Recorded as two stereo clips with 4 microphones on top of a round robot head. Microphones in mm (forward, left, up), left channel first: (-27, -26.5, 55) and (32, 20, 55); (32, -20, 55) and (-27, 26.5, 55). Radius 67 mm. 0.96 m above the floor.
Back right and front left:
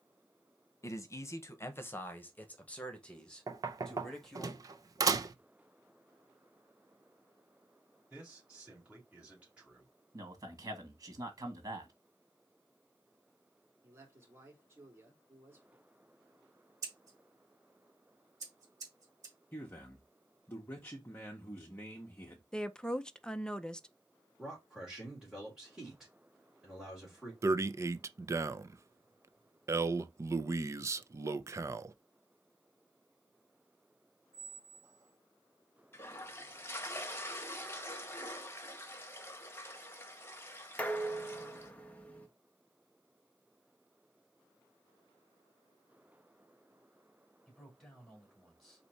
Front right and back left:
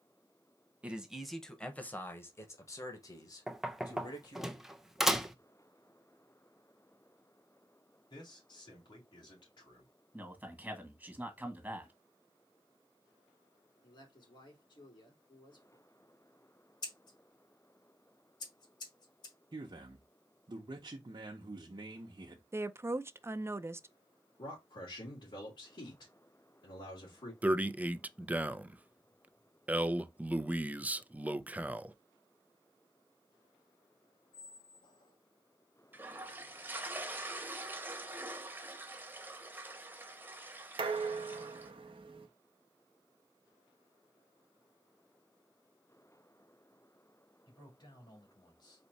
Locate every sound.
0.8 s a man speaking: 150° right, 1.1 m; by 4.5 s 55° right, 2.5 m
3.5 s knocking: 55° left, 0.7 m
8.1 s a man speaking: 35° right, 3 m
10.1 s a man speaking: 70° left, 2 m
13.8 s a man speaking: 20° right, 3 m
16.8 s scissors: 10° right, 1.9 m
19.5 s a man speaking: 160° left, 0.7 m
22.5 s a woman speaking: 150° left, 0.5 m
24.4 s a man speaking: 45° right, 2.5 m
27.4 s a man speaking: 75° left, 0.5 m
34.3 s a squeak: 10° right, 0.8 m
35.9 s a toilet flushing: 175° right, 1.1 m
40.8 s dishes clattering: 145° left, 0.6 m
47.5 s a man speaking: 55° right, 3 m